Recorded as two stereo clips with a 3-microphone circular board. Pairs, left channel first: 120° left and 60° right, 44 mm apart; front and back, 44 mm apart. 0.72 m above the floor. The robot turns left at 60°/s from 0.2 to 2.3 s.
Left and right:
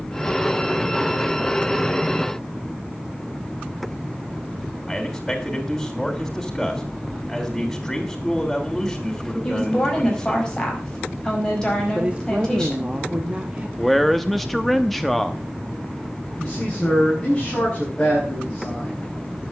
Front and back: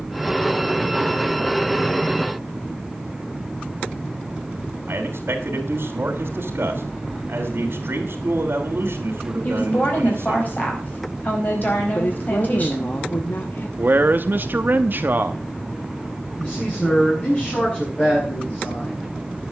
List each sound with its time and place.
4.9 s a man speaking: 160° right, 3 m
9.4 s a woman speaking: 50° left, 5 m
11.9 s a woman speaking: 5° right, 1.1 m
13.8 s a man speaking: 155° right, 0.8 m
16.4 s a man speaking: 50° left, 6 m